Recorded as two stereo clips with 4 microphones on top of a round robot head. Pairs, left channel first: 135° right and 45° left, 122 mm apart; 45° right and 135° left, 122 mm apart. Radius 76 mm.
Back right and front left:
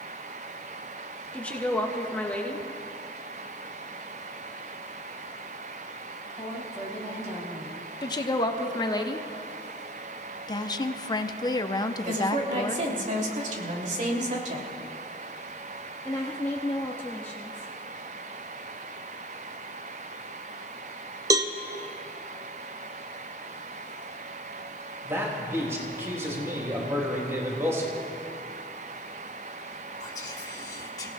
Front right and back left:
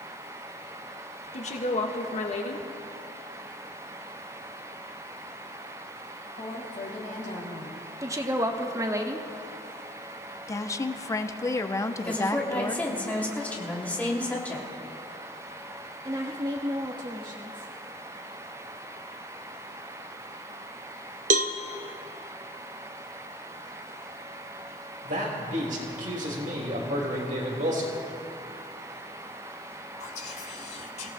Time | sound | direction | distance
1.3 | a woman speaking | 55° right | 1.7 m
6.4 | a woman speaking | 20° right | 7 m
8.0 | a woman speaking | 175° right | 1.3 m
10.5 | a woman speaking | 100° right | 0.9 m
12.0 | a woman speaking | 30° left | 3 m
16.0 | a woman speaking | 165° left | 1.5 m
21.3 | a cowbell | 110° left | 0.6 m
25.1 | a man speaking | 115° left | 2.5 m
30.0 | whispering | 75° right | 2.5 m